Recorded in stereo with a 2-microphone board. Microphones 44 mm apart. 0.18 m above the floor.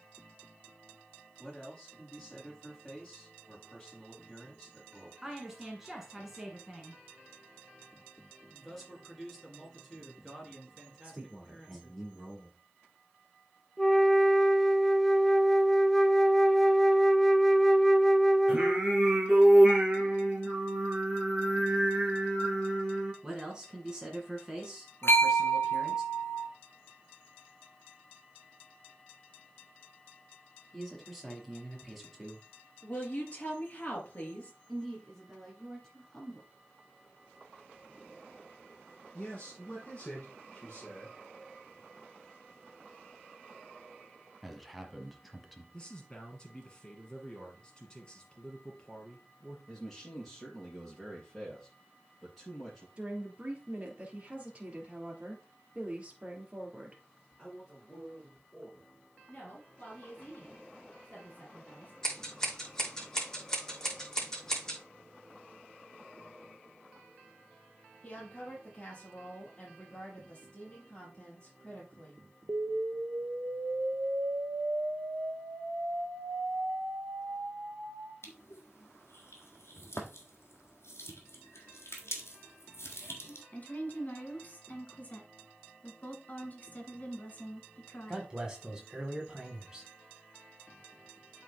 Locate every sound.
1.4 s a man speaking: 20° left (ahead or behind), 6.5 m
5.2 s a woman speaking: 5° right (ahead or behind), 1.6 m
8.5 s a man speaking: 5° left (ahead or behind), 3 m
11.0 s a man speaking: 35° right (ahead or behind), 2.5 m
13.8 s a flute: 5° left (ahead or behind), 0.9 m
18.5 s singing: 20° right (ahead or behind), 2.5 m
23.2 s a man speaking: 20° right (ahead or behind), 2.0 m
25.0 s a bell: 65° left (ahead or behind), 1.2 m
30.7 s a man speaking: 5° left (ahead or behind), 3 m
32.8 s a woman speaking: 35° left (ahead or behind), 3 m
34.7 s a woman speaking: 10° left (ahead or behind), 1.8 m
39.1 s a man speaking: 25° left (ahead or behind), 3.5 m
44.4 s a man speaking: centre (ahead or behind), 1.2 m
45.7 s a man speaking: 20° left (ahead or behind), 3.5 m
49.7 s a man speaking: centre (ahead or behind), 3.5 m
53.0 s a woman speaking: 30° right (ahead or behind), 3 m
57.4 s a man speaking: 10° left (ahead or behind), 6 m
59.3 s a woman speaking: 45° left (ahead or behind), 4 m
62.0 s scissors: 10° left (ahead or behind), 3.5 m
68.0 s a woman speaking: 25° left (ahead or behind), 4.5 m
72.5 s an explosion: 65° right (ahead or behind), 0.8 m
78.2 s crushing: 80° left, 1.8 m
83.5 s a woman speaking: 40° left (ahead or behind), 2.0 m
88.1 s a man speaking: 20° right (ahead or behind), 1.6 m